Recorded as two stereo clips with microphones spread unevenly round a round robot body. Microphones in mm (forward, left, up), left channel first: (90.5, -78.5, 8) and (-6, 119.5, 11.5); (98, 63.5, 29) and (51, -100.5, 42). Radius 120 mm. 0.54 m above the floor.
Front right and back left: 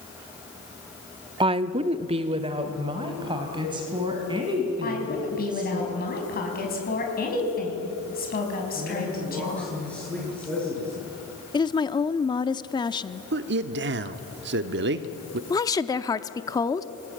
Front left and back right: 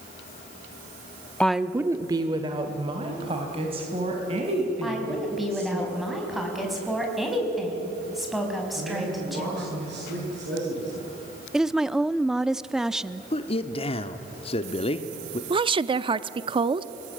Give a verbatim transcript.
I wouldn't be without my pockets for anything. I wouldn't be without my pockets for anything, spoke up Striped Jim. It is my own modest fashion. Put it down, said Billy. Why should their hearts be cold?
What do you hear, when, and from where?
1.4 s a woman speaking: 130° left, 0.6 m; by 5.8 s 170° right, 6 m
4.8 s a woman speaking: 15° right, 4.5 m
8.7 s a man speaking: 150° right, 8 m
11.5 s a woman speaking: 15° right, 0.7 m
13.3 s a man speaking: 115° left, 1.0 m
15.5 s a woman speaking: 110° right, 0.6 m